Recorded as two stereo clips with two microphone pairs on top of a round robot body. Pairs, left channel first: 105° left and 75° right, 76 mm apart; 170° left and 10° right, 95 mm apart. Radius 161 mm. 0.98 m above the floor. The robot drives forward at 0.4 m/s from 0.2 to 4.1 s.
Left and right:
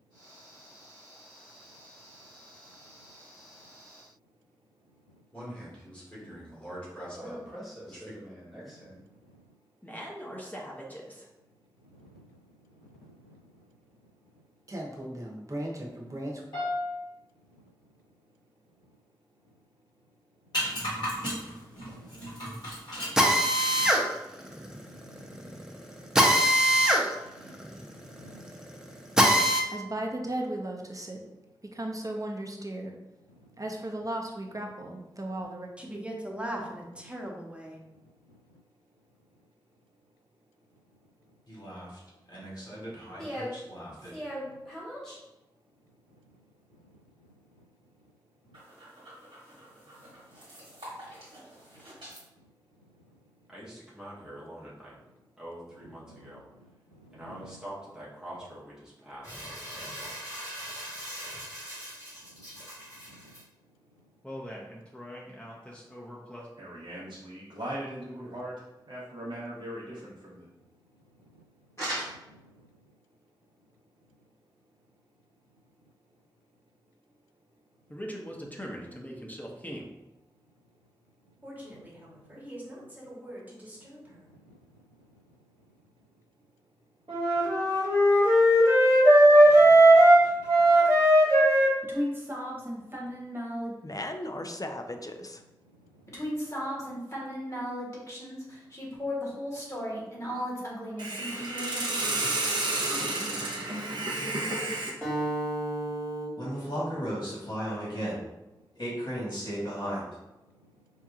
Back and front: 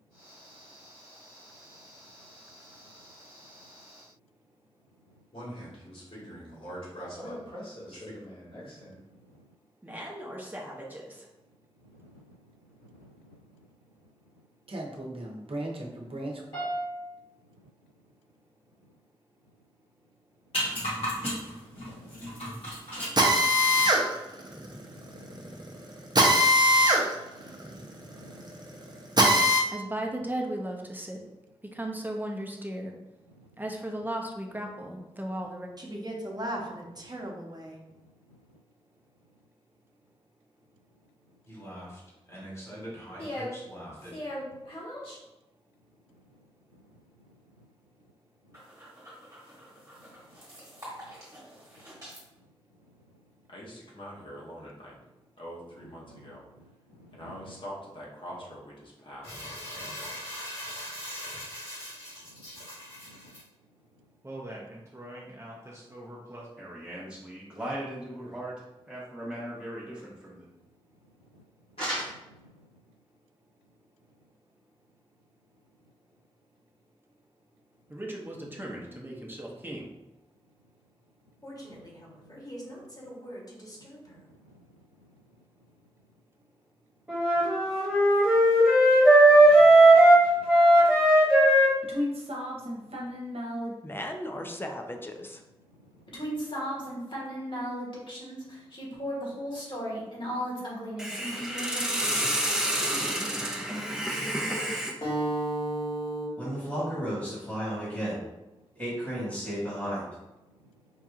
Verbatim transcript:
One hand, he was figuring a large brass bell. How impressive, said the man next to him. Men or savages? Tad pulled down branch after branch. As by the dead we love to sit, become so wonders dear. As for the lost we grapple, though all the rich. She began to laugh in a terrible way. He laughed, an excited high-pitched laugh. That Theo, how much? I used to come out here alone at night, oh, three months ago, and I always stopped at that crossroad we just passed. Well then, in throwing out this overplus, Mary Annesley glided into her heart after a manner very different from the Richard was determined to make himself king. Fortunately, however, he has not said a word to disturb her. Between sobs and feminine malediction. Men or savages? Between sobs and feminine maledictions, she poured the whole story in all its ugliness into When the flock arose to fly on again, eight cranes stayed behind.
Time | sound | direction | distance
5.3 | a man speaking | 175° left | 2.0 m
7.2 | a man speaking | 170° right | 1.7 m
9.8 | a woman speaking | 50° left | 0.9 m
14.7 | a man speaking | 30° right | 0.8 m
16.5 | a piano | 125° left | 1.4 m
20.5 | a rattle | 145° left | 1.3 m
23.2 | a drill | 10° left | 0.7 m
29.7 | a woman speaking | 65° right | 0.7 m
35.8 | a woman speaking | straight ahead | 0.9 m
41.5 | a man speaking | 110° left | 1.7 m
43.2 | a woman speaking | 175° right | 1.5 m
48.5 | breathing | 70° right | 1.3 m
53.5 | a man speaking | 160° right | 1.0 m
59.2 | crumpling | 150° left | 1.9 m
64.2 | a man speaking | 35° left | 0.7 m
66.6 | a man speaking | 90° right | 0.7 m
71.8 | crumpling | 170° left | 0.7 m
77.9 | a man speaking | 45° left | 0.8 m
81.4 | a woman speaking | 145° right | 1.2 m
87.1 | a flute | 95° right | 0.8 m
91.8 | a woman speaking | 15° right | 0.9 m
93.8 | a woman speaking | 105° left | 0.5 m
96.1 | a woman speaking | 145° left | 1.6 m
101.0 | a hiss | 95° right | 0.5 m
105.0 | a guitar | straight behind | 1.9 m
106.4 | a man speaking | 100° left | 1.4 m